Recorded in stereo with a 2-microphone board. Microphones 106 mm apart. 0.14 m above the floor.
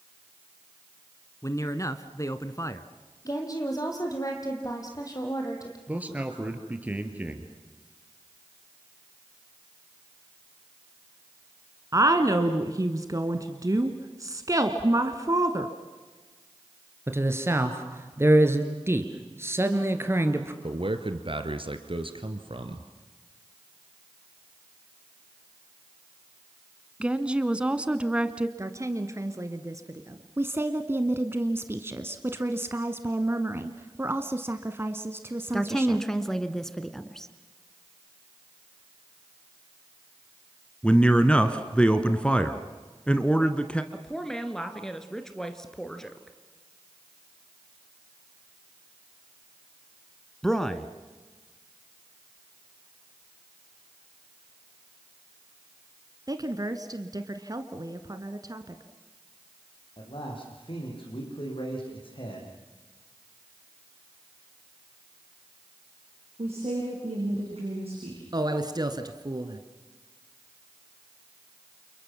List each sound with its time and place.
1.4 s a man speaking: 30° left (ahead or behind), 1.2 m
3.2 s a woman speaking: 35° left (ahead or behind), 5 m
5.9 s a man speaking: 15° right (ahead or behind), 3 m
11.9 s a woman speaking: 30° right (ahead or behind), 1.4 m
17.1 s a man speaking: 25° right (ahead or behind), 2.5 m
20.6 s a man speaking: 55° right (ahead or behind), 2 m
27.0 s a woman speaking: 10° right (ahead or behind), 1.0 m
28.6 s a woman speaking: 30° right (ahead or behind), 2 m
30.4 s a woman speaking: 20° right (ahead or behind), 1.1 m
35.5 s a woman speaking: 5° left (ahead or behind), 1.3 m
40.8 s a man speaking: 10° left (ahead or behind), 1.4 m
43.9 s a woman speaking: 5° left (ahead or behind), 2.0 m
50.4 s a man speaking: 5° left (ahead or behind), 1.4 m
56.3 s a woman speaking: 35° right (ahead or behind), 1.5 m
60.0 s a man speaking: 55° left (ahead or behind), 7 m
66.4 s a woman speaking: 65° right (ahead or behind), 7.5 m
68.3 s a man speaking: 40° right (ahead or behind), 2 m